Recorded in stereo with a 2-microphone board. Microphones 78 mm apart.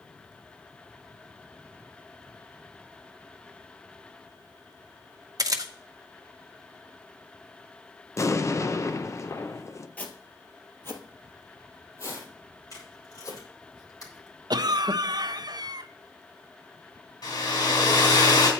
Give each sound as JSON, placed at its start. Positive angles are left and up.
{"t": 5.4, "sound": "a camera shutter", "side_deg": -50, "distance_m": 0.8}
{"t": 8.2, "sound": "an explosion", "side_deg": 40, "distance_m": 0.5}
{"t": 10.0, "sound": "footsteps", "side_deg": 20, "distance_m": 1.4}
{"t": 12.7, "sound": "tape being pulled", "side_deg": 50, "distance_m": 3.0}
{"t": 14.5, "sound": "a cough", "side_deg": -60, "distance_m": 0.5}
{"t": 17.2, "sound": "a hair dryer", "side_deg": 65, "distance_m": 3.5}